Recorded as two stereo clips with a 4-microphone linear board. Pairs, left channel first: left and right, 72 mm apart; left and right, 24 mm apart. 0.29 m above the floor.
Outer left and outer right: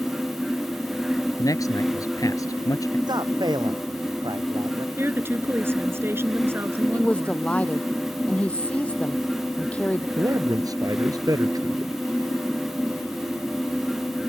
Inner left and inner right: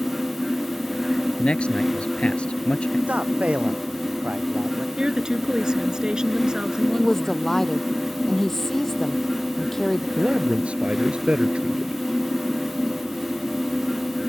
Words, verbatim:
The next night was passed with much... Stop Phelan, cried Roger. Here the two policemen stationed themselves in one... He was delighted, and he seized them and carried... Labyrinth spiders better treated.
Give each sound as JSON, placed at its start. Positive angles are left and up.
{"t": 1.4, "sound": "a man speaking", "side_deg": 55}
{"t": 3.1, "sound": "a man speaking", "side_deg": -80}
{"t": 5.0, "sound": "a woman speaking", "side_deg": -35}
{"t": 6.9, "sound": "a woman speaking", "side_deg": 20}
{"t": 10.2, "sound": "a man speaking", "side_deg": -60}